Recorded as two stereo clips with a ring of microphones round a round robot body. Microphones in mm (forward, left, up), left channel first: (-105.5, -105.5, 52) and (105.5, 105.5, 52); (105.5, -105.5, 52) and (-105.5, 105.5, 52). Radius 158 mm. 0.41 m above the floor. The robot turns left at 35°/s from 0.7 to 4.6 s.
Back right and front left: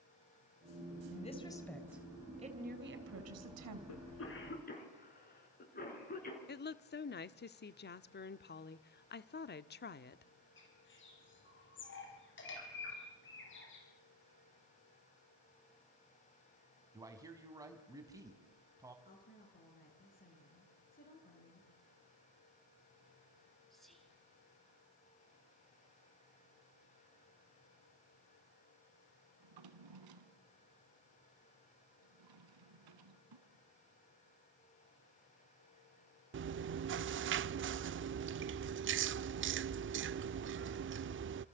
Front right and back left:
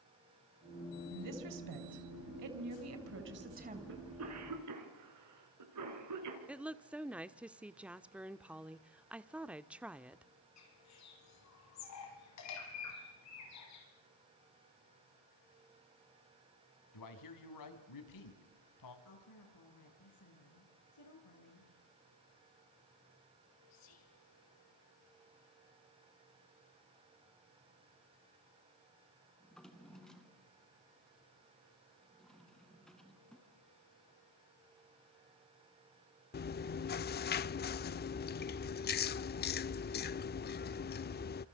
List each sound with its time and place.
1.1 s a woman speaking: 160° left, 3 m; by 3.8 s 65° left, 3 m
3.9 s a cough: 170° right, 8 m; by 6.4 s 165° left, 8 m
6.5 s a woman speaking: 140° right, 0.9 m
10.6 s a bird: 80° right, 6 m
16.9 s a man speaking: 35° right, 4.5 m
19.1 s a woman speaking: 75° right, 8 m
23.7 s whispering: 45° right, 7.5 m
29.4 s a drawer: 45° left, 2 m
36.3 s chewing: 5° left, 0.5 m